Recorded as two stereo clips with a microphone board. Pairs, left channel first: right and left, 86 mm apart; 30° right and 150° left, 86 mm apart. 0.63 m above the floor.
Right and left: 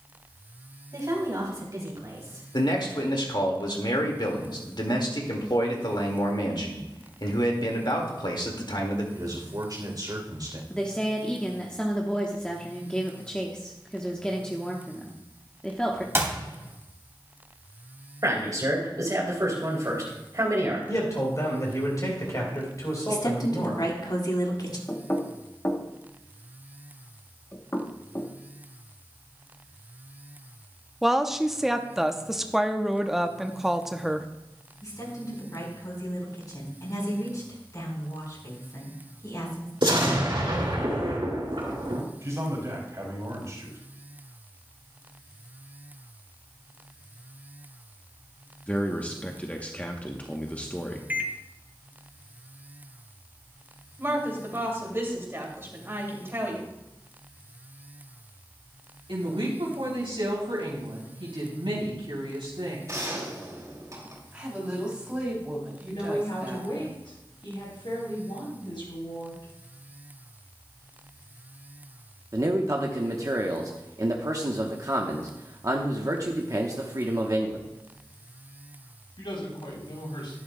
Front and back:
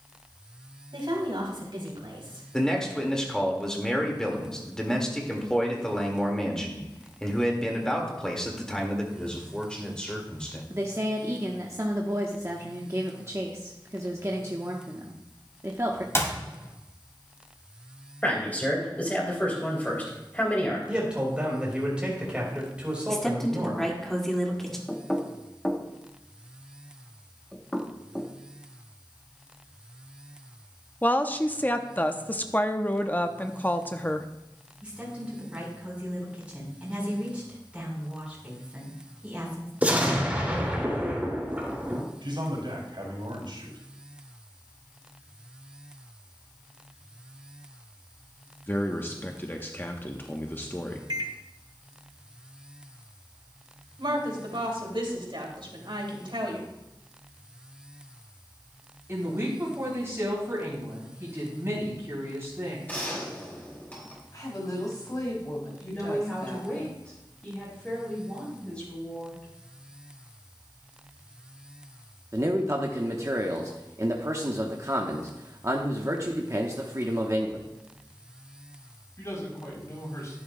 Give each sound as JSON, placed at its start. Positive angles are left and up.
{"t": 0.9, "sound": "a woman speaking", "azimuth_deg": 135, "distance_m": 3.0}
{"t": 2.5, "sound": "a man speaking", "azimuth_deg": -110, "distance_m": 1.8}
{"t": 9.1, "sound": "a man speaking", "azimuth_deg": 50, "distance_m": 2.5}
{"t": 10.7, "sound": "a woman speaking", "azimuth_deg": -165, "distance_m": 0.9}
{"t": 16.1, "sound": "a clap", "azimuth_deg": 30, "distance_m": 2.5}
{"t": 18.2, "sound": "a man speaking", "azimuth_deg": 40, "distance_m": 3.5}
{"t": 20.9, "sound": "a man speaking", "azimuth_deg": -135, "distance_m": 3.0}
{"t": 23.1, "sound": "a woman speaking", "azimuth_deg": -115, "distance_m": 1.7}
{"t": 24.9, "sound": "knocking", "azimuth_deg": -100, "distance_m": 0.8}
{"t": 31.0, "sound": "a woman speaking", "azimuth_deg": 5, "distance_m": 0.6}
{"t": 34.8, "sound": "a woman speaking", "azimuth_deg": -135, "distance_m": 4.0}
{"t": 39.8, "sound": "an explosion", "azimuth_deg": 80, "distance_m": 2.0}
{"t": 42.2, "sound": "a man speaking", "azimuth_deg": 140, "distance_m": 4.0}
{"t": 48.7, "sound": "a man speaking", "azimuth_deg": -45, "distance_m": 0.8}
{"t": 51.1, "sound": "a microwave", "azimuth_deg": 155, "distance_m": 1.0}
{"t": 54.0, "sound": "a woman speaking", "azimuth_deg": 150, "distance_m": 2.5}
{"t": 59.1, "sound": "a woman speaking", "azimuth_deg": 95, "distance_m": 3.0}
{"t": 62.9, "sound": "a gunshot", "azimuth_deg": 40, "distance_m": 3.5}
{"t": 64.3, "sound": "a woman speaking", "azimuth_deg": 15, "distance_m": 4.5}
{"t": 65.9, "sound": "a woman speaking", "azimuth_deg": -105, "distance_m": 4.0}
{"t": 72.3, "sound": "a man speaking", "azimuth_deg": 120, "distance_m": 0.9}
{"t": 79.2, "sound": "a man speaking", "azimuth_deg": -80, "distance_m": 3.5}